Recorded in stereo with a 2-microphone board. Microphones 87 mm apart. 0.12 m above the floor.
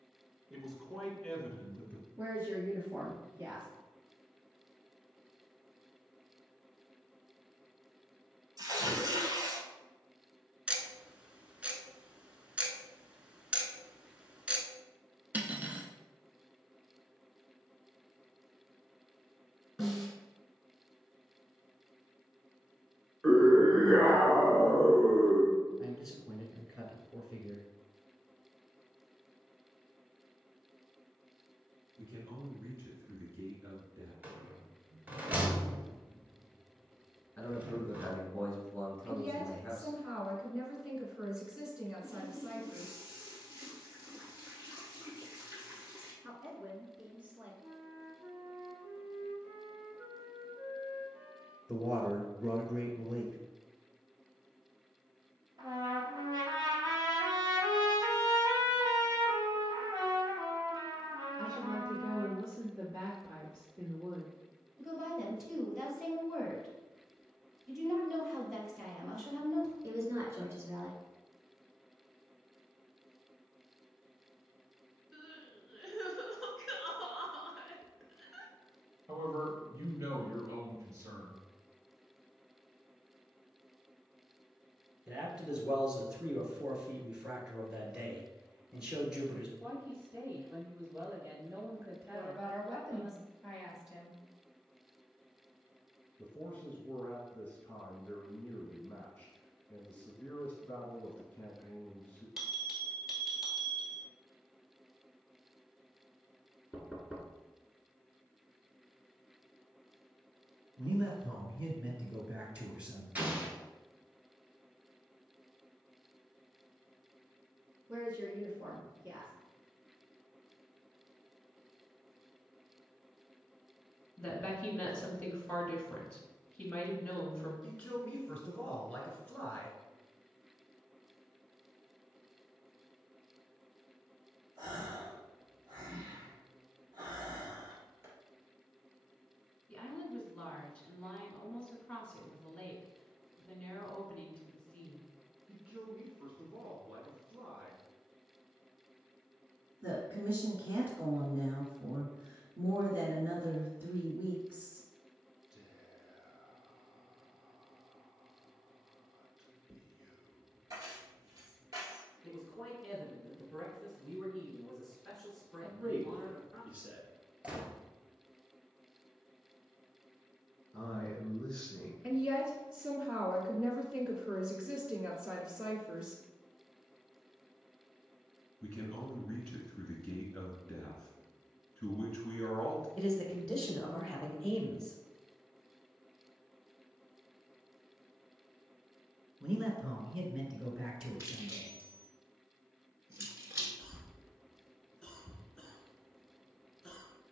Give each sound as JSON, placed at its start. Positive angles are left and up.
{"t": 0.5, "sound": "a man speaking", "side_deg": -5, "distance_m": 1.2}
{"t": 2.2, "sound": "a woman speaking", "side_deg": -35, "distance_m": 1.8}
{"t": 8.6, "sound": "tearing paper", "side_deg": -50, "distance_m": 0.9}
{"t": 10.7, "sound": "ticking", "side_deg": -15, "distance_m": 0.7}
{"t": 15.3, "sound": "cutlery clinking", "side_deg": -25, "distance_m": 0.7}
{"t": 19.8, "sound": "a snare drum", "side_deg": 0, "distance_m": 1.8}
{"t": 23.2, "sound": "a scream", "side_deg": 0, "distance_m": 1.5}
{"t": 25.8, "sound": "a man speaking", "side_deg": -5, "distance_m": 1.2}
{"t": 32.0, "sound": "a man speaking", "side_deg": -30, "distance_m": 1.7}
{"t": 34.2, "sound": "a rattle", "side_deg": -25, "distance_m": 1.1}
{"t": 37.4, "sound": "a man speaking", "side_deg": 15, "distance_m": 1.8}
{"t": 39.0, "sound": "a woman speaking", "side_deg": -10, "distance_m": 1.5}
{"t": 42.0, "sound": "a running tap", "side_deg": -30, "distance_m": 1.9}
{"t": 46.2, "sound": "a woman speaking", "side_deg": -20, "distance_m": 1.2}
{"t": 47.6, "sound": "a flute", "side_deg": -25, "distance_m": 0.9}
{"t": 51.7, "sound": "a man speaking", "side_deg": -10, "distance_m": 1.1}
{"t": 55.6, "sound": "a trumpet", "side_deg": -60, "distance_m": 1.8}
{"t": 61.4, "sound": "a woman speaking", "side_deg": -40, "distance_m": 1.6}
{"t": 64.8, "sound": "a woman speaking", "side_deg": -5, "distance_m": 2.0}
{"t": 69.8, "sound": "a woman speaking", "side_deg": -35, "distance_m": 1.8}
{"t": 75.1, "sound": "crying", "side_deg": -5, "distance_m": 1.0}
{"t": 79.1, "sound": "a man speaking", "side_deg": -40, "distance_m": 2.0}
{"t": 85.1, "sound": "a man speaking", "side_deg": -10, "distance_m": 1.6}
{"t": 89.6, "sound": "a woman speaking", "side_deg": -30, "distance_m": 1.9}
{"t": 92.1, "sound": "a woman speaking", "side_deg": -5, "distance_m": 2.0}
{"t": 96.2, "sound": "a man speaking", "side_deg": 20, "distance_m": 1.4}
{"t": 102.4, "sound": "a bell", "side_deg": -5, "distance_m": 1.2}
{"t": 106.7, "sound": "knocking", "side_deg": -5, "distance_m": 0.8}
{"t": 110.8, "sound": "a man speaking", "side_deg": -20, "distance_m": 1.7}
{"t": 113.2, "sound": "an explosion", "side_deg": -20, "distance_m": 1.3}
{"t": 117.9, "sound": "a woman speaking", "side_deg": -25, "distance_m": 1.4}
{"t": 124.2, "sound": "a woman speaking", "side_deg": 15, "distance_m": 1.1}
{"t": 127.6, "sound": "a man speaking", "side_deg": 15, "distance_m": 1.2}
{"t": 134.6, "sound": "a gasp", "side_deg": -45, "distance_m": 1.9}
{"t": 138.0, "sound": "tapping", "side_deg": -30, "distance_m": 2.0}
{"t": 139.7, "sound": "a woman speaking", "side_deg": 15, "distance_m": 1.2}
{"t": 145.5, "sound": "a man speaking", "side_deg": -20, "distance_m": 1.3}
{"t": 149.8, "sound": "a woman speaking", "side_deg": -25, "distance_m": 1.9}
{"t": 155.5, "sound": "whispering", "side_deg": -10, "distance_m": 1.3}
{"t": 160.7, "sound": "keys jangling", "side_deg": -45, "distance_m": 1.7}
{"t": 162.2, "sound": "a man speaking", "side_deg": 0, "distance_m": 1.3}
{"t": 165.6, "sound": "a man speaking", "side_deg": -20, "distance_m": 1.3}
{"t": 167.4, "sound": "a gunshot", "side_deg": -15, "distance_m": 1.0}
{"t": 170.7, "sound": "a man speaking", "side_deg": 15, "distance_m": 2.0}
{"t": 172.0, "sound": "a woman speaking", "side_deg": -10, "distance_m": 1.1}
{"t": 178.6, "sound": "a man speaking", "side_deg": 15, "distance_m": 1.3}
{"t": 183.0, "sound": "a man speaking", "side_deg": 10, "distance_m": 1.2}
{"t": 189.4, "sound": "a man speaking", "side_deg": -10, "distance_m": 1.2}
{"t": 191.2, "sound": "keys jangling", "side_deg": -40, "distance_m": 1.0}
{"t": 193.8, "sound": "a cough", "side_deg": 10, "distance_m": 1.2}